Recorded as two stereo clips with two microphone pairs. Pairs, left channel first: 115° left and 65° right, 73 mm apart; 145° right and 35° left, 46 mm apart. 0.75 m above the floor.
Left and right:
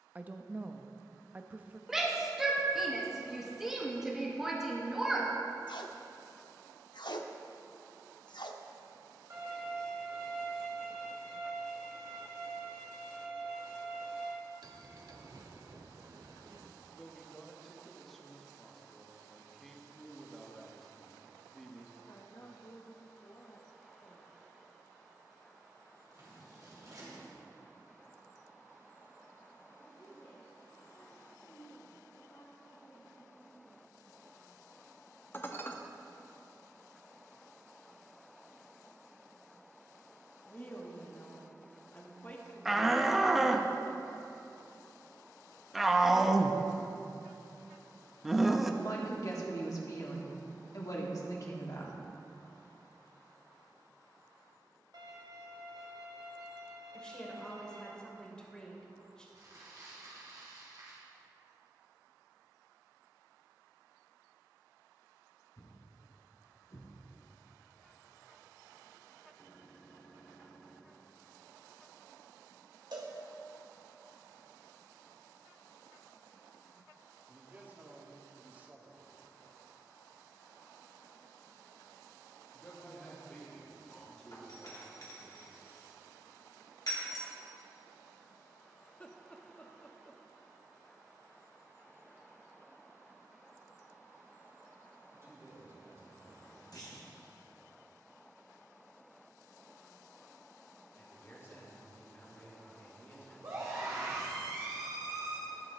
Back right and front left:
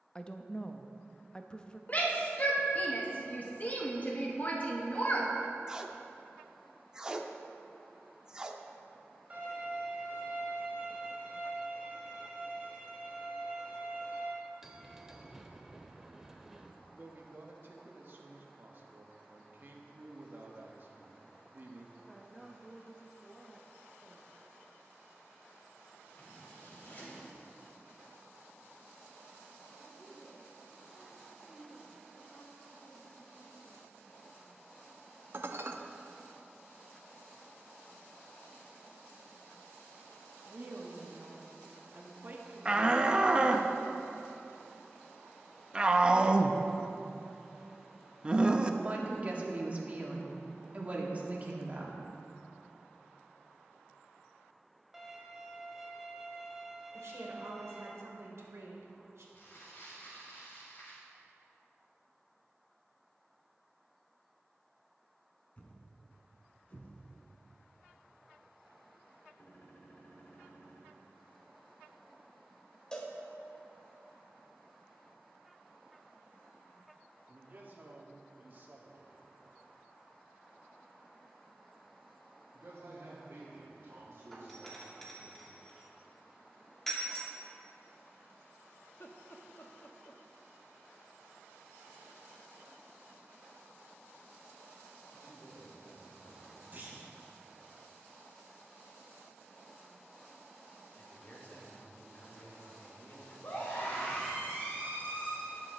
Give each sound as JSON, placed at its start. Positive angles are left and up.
{"t": 0.1, "sound": "a woman speaking", "azimuth_deg": -100, "distance_m": 0.6}
{"t": 1.9, "sound": "a shout", "azimuth_deg": -145, "distance_m": 1.3}
{"t": 5.7, "sound": "tape being pulled", "azimuth_deg": 110, "distance_m": 0.6}
{"t": 9.3, "sound": "a violin", "azimuth_deg": -25, "distance_m": 3.0}
{"t": 14.6, "sound": "a bell", "azimuth_deg": -40, "distance_m": 0.8}
{"t": 17.0, "sound": "a man speaking", "azimuth_deg": 30, "distance_m": 1.2}
{"t": 22.0, "sound": "a woman speaking", "azimuth_deg": 120, "distance_m": 0.8}
{"t": 26.0, "sound": "scissors", "azimuth_deg": -100, "distance_m": 3.0}
{"t": 29.9, "sound": "a woman speaking", "azimuth_deg": 145, "distance_m": 1.9}
{"t": 35.3, "sound": "dishes clattering", "azimuth_deg": 60, "distance_m": 0.7}
{"t": 40.5, "sound": "a woman speaking", "azimuth_deg": 60, "distance_m": 1.4}
{"t": 42.6, "sound": "a shout", "azimuth_deg": 15, "distance_m": 0.7}
{"t": 48.8, "sound": "a woman speaking", "azimuth_deg": 90, "distance_m": 1.8}
{"t": 54.9, "sound": "a violin", "azimuth_deg": -45, "distance_m": 1.2}
{"t": 56.9, "sound": "a woman speaking", "azimuth_deg": 35, "distance_m": 2.5}
{"t": 59.4, "sound": "crumpling", "azimuth_deg": -105, "distance_m": 4.0}
{"t": 65.6, "sound": "a thud", "azimuth_deg": 155, "distance_m": 1.3}
{"t": 69.4, "sound": "a gunshot", "azimuth_deg": -170, "distance_m": 2.0}
{"t": 72.9, "sound": "a cowbell", "azimuth_deg": -70, "distance_m": 1.6}
{"t": 77.3, "sound": "a man speaking", "azimuth_deg": 0, "distance_m": 1.6}
{"t": 82.5, "sound": "a man speaking", "azimuth_deg": 60, "distance_m": 2.5}
{"t": 84.3, "sound": "a doorbell", "azimuth_deg": 135, "distance_m": 2.0}
{"t": 88.8, "sound": "laughter", "azimuth_deg": 180, "distance_m": 1.1}
{"t": 95.1, "sound": "a man speaking", "azimuth_deg": -115, "distance_m": 4.0}
{"t": 96.7, "sound": "a clunk", "azimuth_deg": 85, "distance_m": 2.0}
{"t": 101.0, "sound": "a man speaking", "azimuth_deg": 170, "distance_m": 2.5}
{"t": 103.4, "sound": "a scream", "azimuth_deg": -105, "distance_m": 2.0}